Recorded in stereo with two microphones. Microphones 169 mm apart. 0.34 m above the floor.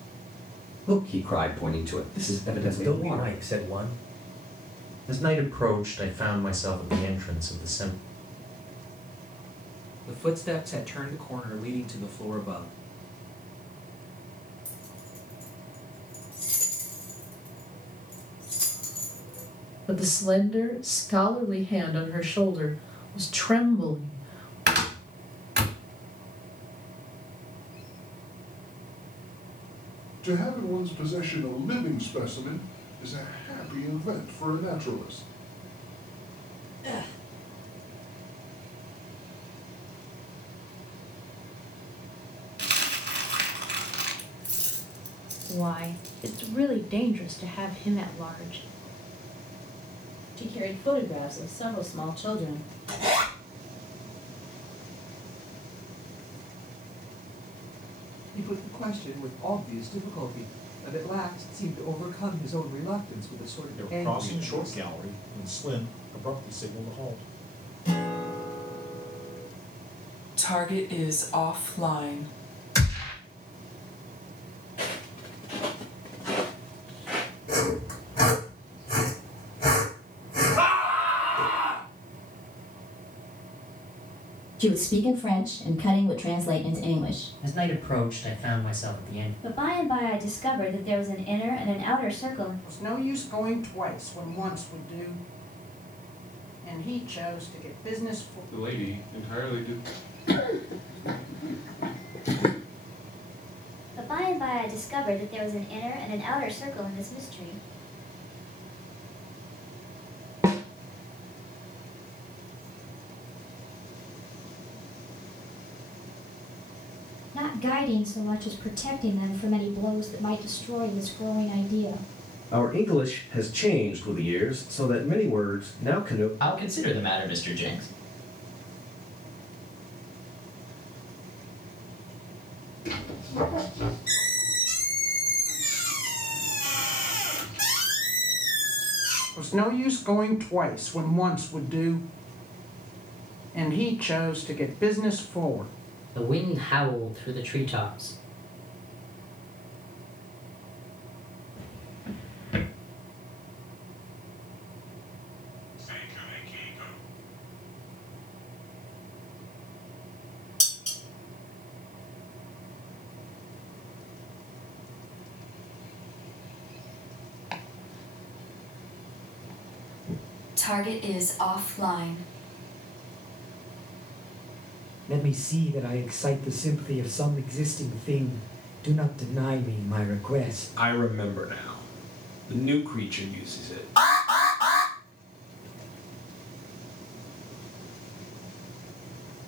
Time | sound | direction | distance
0.9 | a man speaking | 5° left (ahead or behind) | 1.4 m
2.6 | a man speaking | 20° right (ahead or behind) | 1.0 m
5.1 | a man speaking | 15° right (ahead or behind) | 1.4 m
6.9 | a snare drum | 5° right (ahead or behind) | 1.5 m
10.1 | a man speaking | centre (ahead or behind) | 1.0 m
14.7 | keys jangling | 30° left (ahead or behind) | 1.0 m
19.9 | a woman speaking | centre (ahead or behind) | 1.3 m
24.7 | a cupboard door | 70° right (ahead or behind) | 0.9 m
30.2 | a man speaking | 50° left (ahead or behind) | 2 m
36.8 | a gasp | 50° left (ahead or behind) | 2.5 m
42.6 | a dropped coin | 80° right | 0.6 m
45.5 | a woman speaking | 5° left (ahead or behind) | 1.0 m
50.4 | a woman speaking | 35° left (ahead or behind) | 1.6 m
52.9 | a zipper | 30° right (ahead or behind) | 1.0 m
58.3 | a woman speaking | 45° left (ahead or behind) | 1.5 m
63.8 | a man speaking | 5° right (ahead or behind) | 1.3 m
67.8 | a guitar | 50° left (ahead or behind) | 1.1 m
70.4 | a woman speaking | 35° left (ahead or behind) | 1.6 m
72.8 | a gunshot | 20° left (ahead or behind) | 2.5 m
74.8 | footsteps | 50° left (ahead or behind) | 2 m
77.5 | sawing | 55° left (ahead or behind) | 2.0 m
80.5 | a scream | 10° right (ahead or behind) | 1.5 m
84.6 | a woman speaking | 25° left (ahead or behind) | 2 m
87.4 | a man speaking | 55° left (ahead or behind) | 2 m
89.4 | a woman speaking | 40° left (ahead or behind) | 2.5 m
92.6 | a woman speaking | 20° left (ahead or behind) | 2.5 m
98.5 | a man speaking | 50° left (ahead or behind) | 1.9 m
99.8 | running footsteps | 65° left (ahead or behind) | 2 m
104.0 | a woman speaking | 5° right (ahead or behind) | 2.5 m
110.4 | a snare drum | 20° right (ahead or behind) | 0.6 m
117.3 | a woman speaking | 50° left (ahead or behind) | 2.5 m
122.5 | a man speaking | 50° left (ahead or behind) | 1.3 m
126.4 | a man speaking | 60° left (ahead or behind) | 2 m
132.8 | a squeak | 55° left (ahead or behind) | 1.9 m
139.4 | a woman speaking | 10° left (ahead or behind) | 0.8 m
146.2 | a man speaking | 30° right (ahead or behind) | 1.1 m
151.6 | a drawer | 35° left (ahead or behind) | 0.9 m
155.8 | whispering | 40° left (ahead or behind) | 2.5 m
160.6 | dishes clattering | 40° left (ahead or behind) | 3 m
167.5 | chopping | 5° right (ahead or behind) | 0.7 m
170.6 | a woman speaking | 35° left (ahead or behind) | 3 m
175.1 | a man speaking | 5° right (ahead or behind) | 1.0 m
180.8 | a man speaking | 20° left (ahead or behind) | 1.9 m
184.0 | an alarm | 30° left (ahead or behind) | 2.5 m